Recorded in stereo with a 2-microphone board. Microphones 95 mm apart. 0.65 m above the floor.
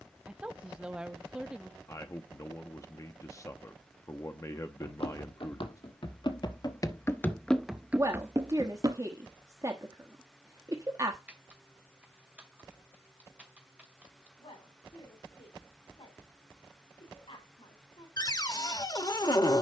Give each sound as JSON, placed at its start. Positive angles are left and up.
{"t": 0.3, "sound": "a woman speaking", "side_deg": -10, "distance_m": 0.6}
{"t": 1.9, "sound": "a man speaking", "side_deg": 35, "distance_m": 0.6}
{"t": 4.8, "sound": "running footsteps", "side_deg": 70, "distance_m": 1.7}
{"t": 8.0, "sound": "a woman speaking", "side_deg": -35, "distance_m": 1.2}
{"t": 11.3, "sound": "typing on a keyboard", "side_deg": -15, "distance_m": 2.0}
{"t": 14.4, "sound": "a woman speaking", "side_deg": 65, "distance_m": 2.5}
{"t": 18.2, "sound": "a cupboard door", "side_deg": 40, "distance_m": 0.6}